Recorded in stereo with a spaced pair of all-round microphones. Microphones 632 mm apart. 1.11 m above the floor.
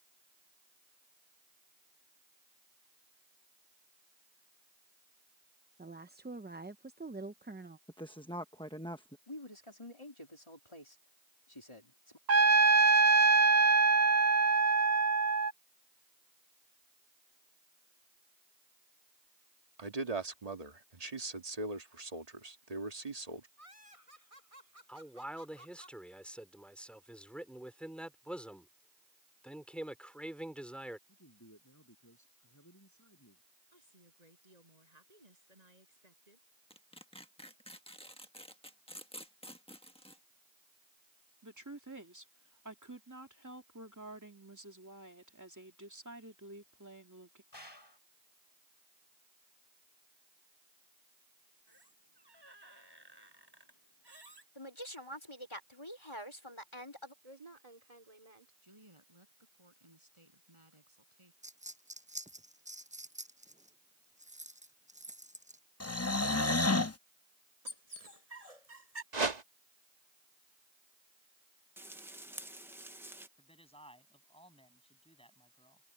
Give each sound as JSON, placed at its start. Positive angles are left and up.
{"t": 5.8, "sound": "a woman speaking", "side_deg": -15}
{"t": 7.9, "sound": "a woman speaking", "side_deg": 10}
{"t": 9.3, "sound": "a man speaking", "side_deg": 45}
{"t": 12.3, "sound": "a trumpet", "side_deg": -90}
{"t": 19.8, "sound": "a man speaking", "side_deg": -65}
{"t": 23.6, "sound": "laughter", "side_deg": -55}
{"t": 24.9, "sound": "a man speaking", "side_deg": 0}
{"t": 31.1, "sound": "a man speaking", "side_deg": 25}
{"t": 33.7, "sound": "a woman speaking", "side_deg": -80}
{"t": 36.7, "sound": "tearing paper", "side_deg": 10}
{"t": 41.4, "sound": "a woman speaking", "side_deg": -25}
{"t": 47.5, "sound": "a gunshot", "side_deg": 35}
{"t": 51.7, "sound": "a squeak", "side_deg": -35}
{"t": 54.5, "sound": "a woman speaking", "side_deg": 45}
{"t": 57.2, "sound": "a woman speaking", "side_deg": -60}
{"t": 58.6, "sound": "a woman speaking", "side_deg": -50}
{"t": 61.4, "sound": "a dropped coin", "side_deg": -10}
{"t": 65.8, "sound": "snoring", "side_deg": 25}
{"t": 67.7, "sound": "a dog barking", "side_deg": -65}
{"t": 69.1, "sound": "a whoosh", "side_deg": -90}
{"t": 71.8, "sound": "frying", "side_deg": -5}
{"t": 73.4, "sound": "a man speaking", "side_deg": 10}